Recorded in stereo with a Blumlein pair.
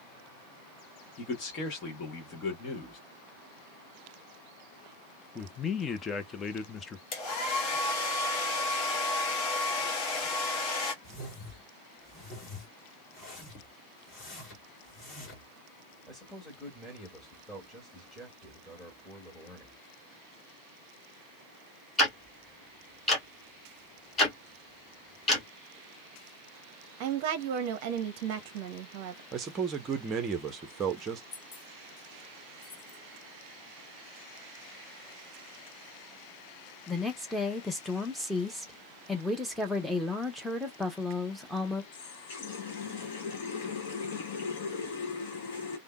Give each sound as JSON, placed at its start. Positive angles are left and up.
{"t": 1.2, "sound": "a man speaking", "azimuth_deg": 40, "distance_m": 1.2}
{"t": 5.3, "sound": "a man speaking", "azimuth_deg": 20, "distance_m": 0.5}
{"t": 7.1, "sound": "a hair dryer", "azimuth_deg": 35, "distance_m": 0.9}
{"t": 11.0, "sound": "a whoosh", "azimuth_deg": 25, "distance_m": 1.6}
{"t": 16.1, "sound": "a man speaking", "azimuth_deg": 0, "distance_m": 1.7}
{"t": 22.0, "sound": "ticking", "azimuth_deg": 20, "distance_m": 1.7}
{"t": 27.0, "sound": "a woman speaking", "azimuth_deg": -45, "distance_m": 0.7}
{"t": 29.3, "sound": "a man speaking", "azimuth_deg": -20, "distance_m": 0.7}
{"t": 31.3, "sound": "keys jangling", "azimuth_deg": 25, "distance_m": 1.5}
{"t": 36.9, "sound": "a woman speaking", "azimuth_deg": 0, "distance_m": 0.9}
{"t": 41.9, "sound": "a running tap", "azimuth_deg": 55, "distance_m": 1.0}